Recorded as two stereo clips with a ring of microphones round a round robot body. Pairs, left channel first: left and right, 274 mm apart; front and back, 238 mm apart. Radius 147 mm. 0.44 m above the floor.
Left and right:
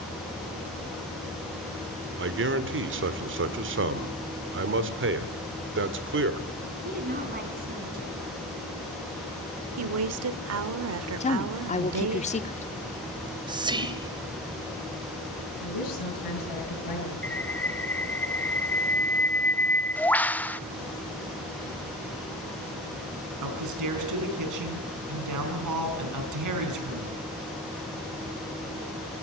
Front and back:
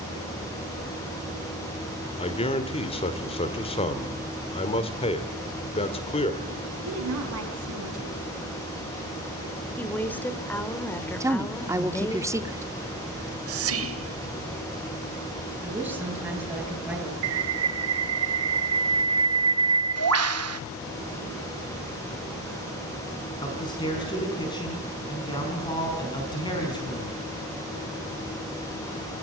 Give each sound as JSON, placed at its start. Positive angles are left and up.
{"t": 2.2, "sound": "a man speaking", "azimuth_deg": -60, "distance_m": 1.7}
{"t": 6.8, "sound": "a woman speaking", "azimuth_deg": -150, "distance_m": 4.5}
{"t": 9.8, "sound": "a woman speaking", "azimuth_deg": -80, "distance_m": 1.3}
{"t": 11.2, "sound": "a woman speaking", "azimuth_deg": 115, "distance_m": 1.1}
{"t": 13.2, "sound": "whispering", "azimuth_deg": -165, "distance_m": 2.5}
{"t": 15.6, "sound": "a woman speaking", "azimuth_deg": 95, "distance_m": 7.5}
{"t": 17.2, "sound": "a bird", "azimuth_deg": 175, "distance_m": 0.5}
{"t": 23.4, "sound": "a man speaking", "azimuth_deg": -75, "distance_m": 5.5}